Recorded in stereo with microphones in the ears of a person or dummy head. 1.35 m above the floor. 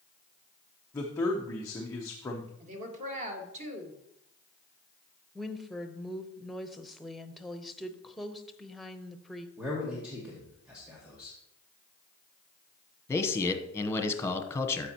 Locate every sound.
0.9 s a man speaking: 15° left (ahead or behind), 0.8 m
2.6 s a woman speaking: 40° right (ahead or behind), 1.7 m
5.3 s a woman speaking: 5° left (ahead or behind), 0.8 m
9.6 s a man speaking: 10° right (ahead or behind), 1.4 m
13.1 s a man speaking: 20° left (ahead or behind), 0.9 m